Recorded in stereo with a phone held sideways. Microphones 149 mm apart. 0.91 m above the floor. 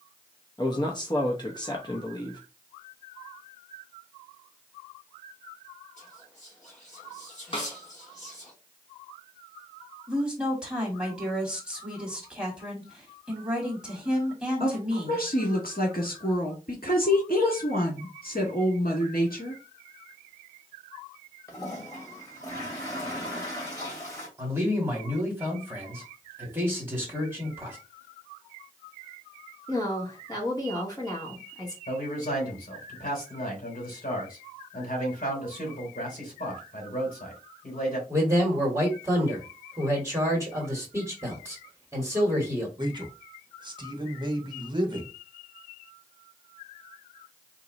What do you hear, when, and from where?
0.6 s a man speaking: 30° left (ahead or behind), 0.8 m
6.0 s whispering: 55° left (ahead or behind), 2.5 m
7.5 s a snare drum: 35° left (ahead or behind), 1.3 m
10.1 s a woman speaking: 5° right (ahead or behind), 2.0 m
14.6 s a woman speaking: 80° left, 1.5 m
21.5 s a toilet flushing: 20° left (ahead or behind), 2.5 m
24.4 s a man speaking: 15° right (ahead or behind), 1.9 m
29.7 s a woman speaking: 25° left (ahead or behind), 1.9 m
31.9 s a man speaking: 65° left (ahead or behind), 3 m
38.1 s a man speaking: 20° right (ahead or behind), 1.7 m
42.8 s a man speaking: 30° right (ahead or behind), 1.3 m